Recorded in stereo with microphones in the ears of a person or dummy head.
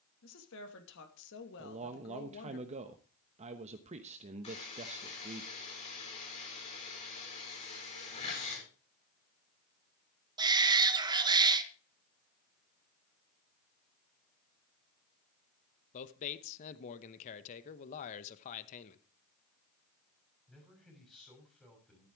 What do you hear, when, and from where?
0.2 s a woman speaking: 70° left (ahead or behind), 2.5 m; by 2.6 s 50° left (ahead or behind), 1.8 m
1.6 s a man speaking: 35° right (ahead or behind), 1.0 m
4.4 s a buzzer: 35° left (ahead or behind), 5 m
10.4 s a shout: 25° right (ahead or behind), 1.7 m
15.9 s a man speaking: 40° left (ahead or behind), 0.9 m
20.5 s a man speaking: 5° left (ahead or behind), 6.5 m